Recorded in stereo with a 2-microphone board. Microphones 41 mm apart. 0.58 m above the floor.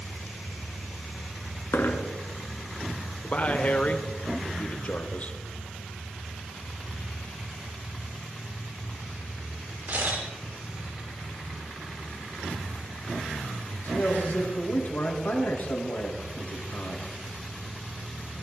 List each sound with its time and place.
1.7 s a dropped coin: 70° left (ahead or behind), 2.5 m
3.2 s a man speaking: 40° left (ahead or behind), 1.8 m
9.9 s a camera shutter: 60° right (ahead or behind), 7.5 m
13.8 s a man speaking: 50° left (ahead or behind), 3 m